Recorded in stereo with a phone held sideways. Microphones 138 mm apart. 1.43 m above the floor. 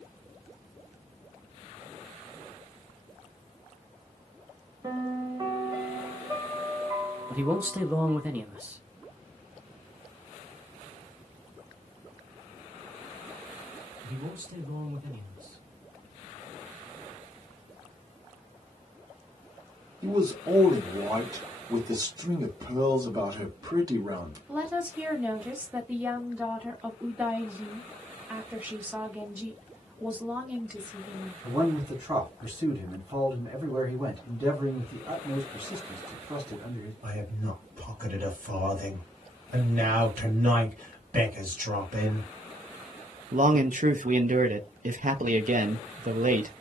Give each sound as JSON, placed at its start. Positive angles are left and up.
{"t": 4.8, "sound": "a piano", "side_deg": -25, "distance_m": 0.7}
{"t": 7.3, "sound": "a man speaking", "side_deg": -15, "distance_m": 0.7}
{"t": 14.0, "sound": "a man speaking", "side_deg": -80, "distance_m": 2.0}
{"t": 20.0, "sound": "a man speaking", "side_deg": -30, "distance_m": 0.8}
{"t": 24.5, "sound": "a woman speaking", "side_deg": -10, "distance_m": 0.7}
{"t": 31.4, "sound": "a man speaking", "side_deg": -30, "distance_m": 1.4}
{"t": 37.0, "sound": "a man speaking", "side_deg": -80, "distance_m": 1.9}
{"t": 43.3, "sound": "a man speaking", "side_deg": -70, "distance_m": 0.5}